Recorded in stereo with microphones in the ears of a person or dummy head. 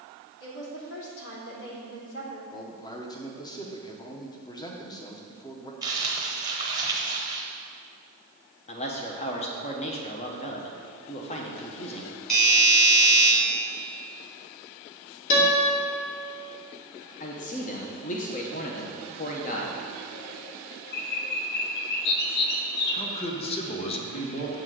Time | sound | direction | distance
0.4 | a woman speaking | 65° left (ahead or behind) | 2.5 m
2.5 | a man speaking | 30° left (ahead or behind) | 0.7 m
5.8 | crumpling | 10° right (ahead or behind) | 0.7 m
8.7 | a man speaking | 40° left (ahead or behind) | 0.8 m
12.3 | a doorbell | 10° left (ahead or behind) | 1.4 m
15.3 | a guitar | 65° left (ahead or behind) | 2 m
17.2 | a man speaking | 45° left (ahead or behind) | 0.8 m
20.9 | a bird | 50° left (ahead or behind) | 0.9 m
22.9 | a man speaking | 25° left (ahead or behind) | 1.0 m